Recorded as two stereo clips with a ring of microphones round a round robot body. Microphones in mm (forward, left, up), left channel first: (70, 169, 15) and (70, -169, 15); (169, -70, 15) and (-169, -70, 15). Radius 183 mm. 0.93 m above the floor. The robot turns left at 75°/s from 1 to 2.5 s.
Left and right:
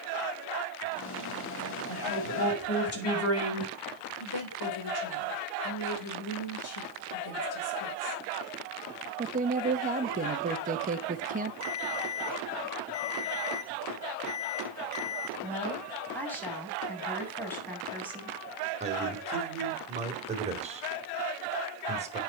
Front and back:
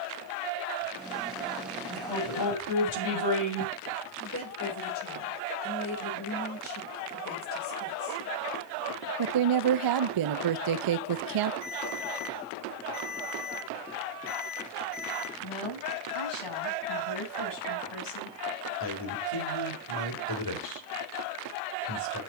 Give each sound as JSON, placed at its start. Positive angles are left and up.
{"t": 1.9, "sound": "a woman speaking", "azimuth_deg": 90, "distance_m": 5.5}
{"t": 4.2, "sound": "a woman speaking", "azimuth_deg": 55, "distance_m": 3.0}
{"t": 9.2, "sound": "a woman speaking", "azimuth_deg": -160, "distance_m": 0.8}
{"t": 11.6, "sound": "a ringtone", "azimuth_deg": 35, "distance_m": 5.0}
{"t": 15.4, "sound": "a woman speaking", "azimuth_deg": 5, "distance_m": 6.0}
{"t": 18.8, "sound": "a man speaking", "azimuth_deg": -20, "distance_m": 4.0}